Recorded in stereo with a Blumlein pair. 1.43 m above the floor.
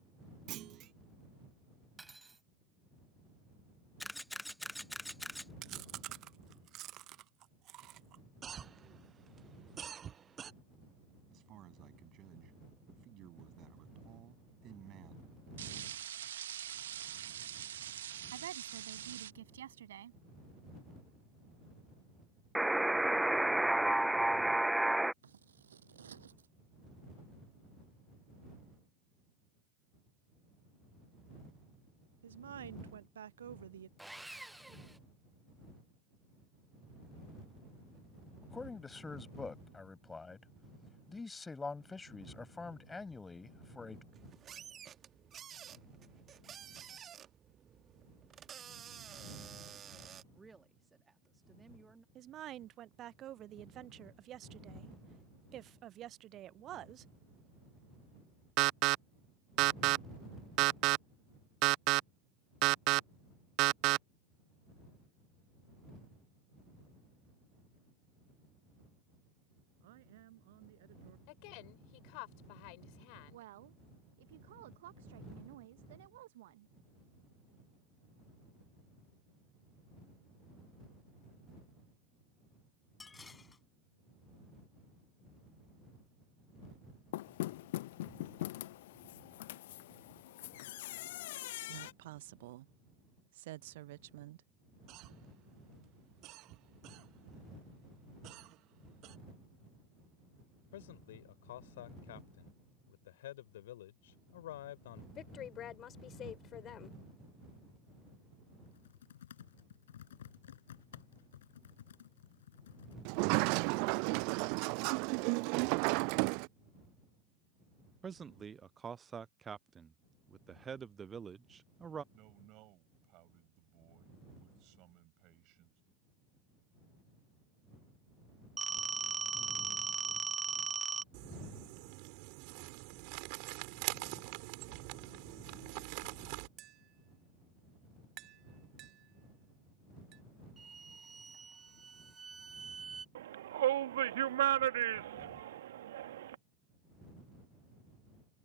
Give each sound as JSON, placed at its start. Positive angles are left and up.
{"t": 0.5, "sound": "a clunk", "azimuth_deg": -35}
{"t": 2.0, "sound": "cutlery clinking", "azimuth_deg": -10}
{"t": 4.0, "sound": "a camera shutter", "azimuth_deg": 5}
{"t": 5.6, "sound": "chewing", "azimuth_deg": -35}
{"t": 8.4, "sound": "a cough", "azimuth_deg": -20}
{"t": 11.3, "sound": "a man speaking", "azimuth_deg": -35}
{"t": 15.6, "sound": "frying", "azimuth_deg": -60}
{"t": 18.3, "sound": "a woman speaking", "azimuth_deg": -65}
{"t": 22.6, "sound": "a buzzer", "azimuth_deg": 0}
{"t": 25.2, "sound": "scissors", "azimuth_deg": -70}
{"t": 32.2, "sound": "a woman speaking", "azimuth_deg": -65}
{"t": 34.0, "sound": "sawing", "azimuth_deg": 0}
{"t": 38.4, "sound": "a man speaking", "azimuth_deg": 15}
{"t": 44.1, "sound": "a squeak", "azimuth_deg": -25}
{"t": 50.3, "sound": "a woman speaking", "azimuth_deg": -10}
{"t": 52.1, "sound": "a woman speaking", "azimuth_deg": -30}
{"t": 58.6, "sound": "an alarm", "azimuth_deg": -40}
{"t": 69.8, "sound": "a man speaking", "azimuth_deg": -55}
{"t": 71.3, "sound": "a woman speaking", "azimuth_deg": 45}
{"t": 73.3, "sound": "a woman speaking", "azimuth_deg": -55}
{"t": 83.0, "sound": "dishes clattering", "azimuth_deg": 15}
{"t": 87.1, "sound": "knocking", "azimuth_deg": 55}
{"t": 91.7, "sound": "a woman speaking", "azimuth_deg": -55}
{"t": 94.9, "sound": "a cough", "azimuth_deg": -40}
{"t": 100.7, "sound": "a man speaking", "azimuth_deg": 55}
{"t": 105.2, "sound": "a woman speaking", "azimuth_deg": 30}
{"t": 108.7, "sound": "typing on a keyboard", "azimuth_deg": 60}
{"t": 113.0, "sound": "a sliding door", "azimuth_deg": -45}
{"t": 118.0, "sound": "a man speaking", "azimuth_deg": -15}
{"t": 122.1, "sound": "a man speaking", "azimuth_deg": -40}
{"t": 128.6, "sound": "a phone ringing", "azimuth_deg": -10}
{"t": 131.1, "sound": "crumpling", "azimuth_deg": -45}
{"t": 136.6, "sound": "tapping", "azimuth_deg": -35}
{"t": 140.6, "sound": "a violin", "azimuth_deg": -15}
{"t": 143.2, "sound": "a shout", "azimuth_deg": -60}